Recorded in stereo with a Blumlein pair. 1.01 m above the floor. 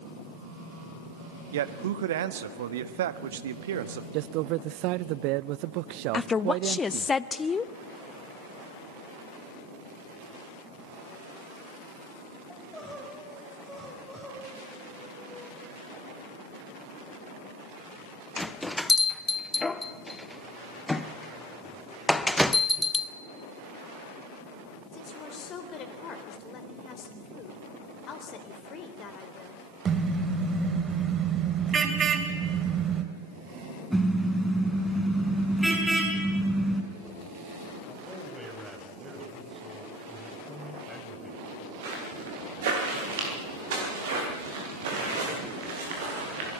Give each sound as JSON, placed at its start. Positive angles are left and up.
{"t": 1.5, "sound": "a man speaking", "azimuth_deg": -60, "distance_m": 1.2}
{"t": 4.1, "sound": "a man speaking", "azimuth_deg": -45, "distance_m": 0.6}
{"t": 6.1, "sound": "a woman speaking", "azimuth_deg": 15, "distance_m": 0.8}
{"t": 12.5, "sound": "crying", "azimuth_deg": 0, "distance_m": 5.5}
{"t": 18.4, "sound": "a bell", "azimuth_deg": 10, "distance_m": 1.0}
{"t": 24.9, "sound": "a woman speaking", "azimuth_deg": 30, "distance_m": 4.0}
{"t": 29.9, "sound": "a car horn", "azimuth_deg": -20, "distance_m": 3.0}
{"t": 33.9, "sound": "a car horn", "azimuth_deg": -5, "distance_m": 5.5}
{"t": 37.9, "sound": "a man speaking", "azimuth_deg": 5, "distance_m": 5.5}
{"t": 41.8, "sound": "footsteps", "azimuth_deg": -55, "distance_m": 8.5}